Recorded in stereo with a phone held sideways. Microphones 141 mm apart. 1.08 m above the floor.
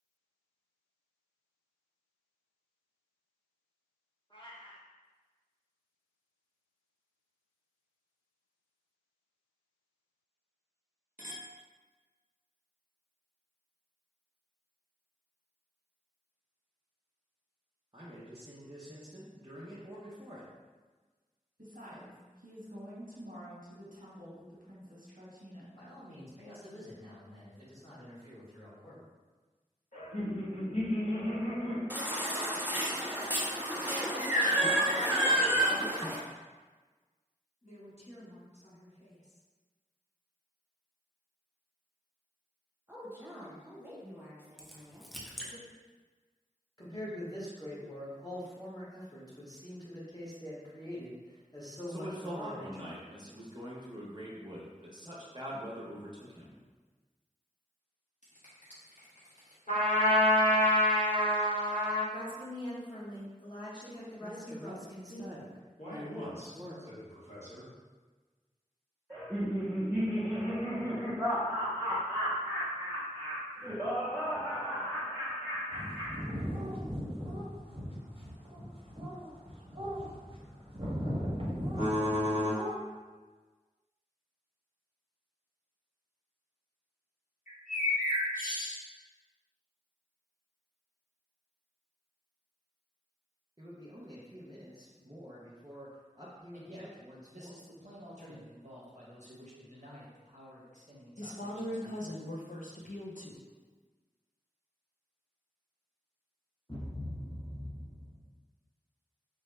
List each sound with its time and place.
4.3 s a cat meowing: 35° left (ahead or behind), 0.6 m
11.2 s a clink: 75° left (ahead or behind), 1.0 m
17.9 s a man speaking: 30° right (ahead or behind), 0.7 m
21.6 s a woman speaking: 75° right (ahead or behind), 1.2 m
25.8 s a man speaking: 40° left (ahead or behind), 1.9 m
29.9 s laughter: 60° left (ahead or behind), 1.3 m
31.9 s a baby crying: 10° right (ahead or behind), 0.7 m
37.6 s a woman speaking: 50° left (ahead or behind), 1.9 m
42.9 s a woman speaking: 15° right (ahead or behind), 0.9 m
44.6 s a crack: centre (ahead or behind), 0.7 m
46.8 s a man speaking: 30° left (ahead or behind), 1.2 m
51.9 s a man speaking: 30° right (ahead or behind), 0.9 m
58.2 s a finger snap: 60° left (ahead or behind), 1.4 m
59.7 s a trumpet: 70° left (ahead or behind), 1.6 m
62.1 s a woman speaking: 35° left (ahead or behind), 1.2 m
64.2 s a woman speaking: 25° right (ahead or behind), 0.8 m
65.8 s a man speaking: 50° left (ahead or behind), 1.4 m
69.1 s laughter: 10° right (ahead or behind), 0.8 m
75.7 s a bird: 45° right (ahead or behind), 0.8 m
81.8 s typing on a keyboard: 45° left (ahead or behind), 1.3 m
87.5 s a bird: 75° left (ahead or behind), 1.3 m
93.6 s a man speaking: 25° right (ahead or behind), 0.5 m
96.5 s a man speaking: 60° right (ahead or behind), 0.8 m
101.2 s a woman speaking: 65° left (ahead or behind), 0.6 m
106.7 s a thud: 35° left (ahead or behind), 1.2 m